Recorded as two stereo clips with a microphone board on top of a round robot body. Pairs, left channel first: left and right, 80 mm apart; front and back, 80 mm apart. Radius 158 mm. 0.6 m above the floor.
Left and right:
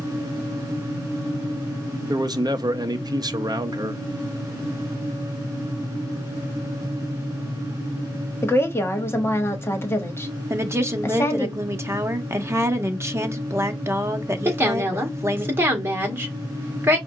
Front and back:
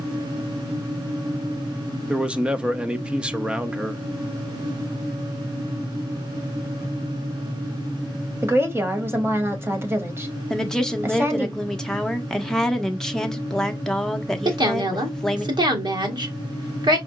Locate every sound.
2.1 s a man speaking: 105° right, 0.7 m
8.4 s a woman speaking: 135° left, 1.3 m
10.5 s a woman speaking: 80° right, 1.0 m
14.4 s a woman speaking: 155° right, 1.7 m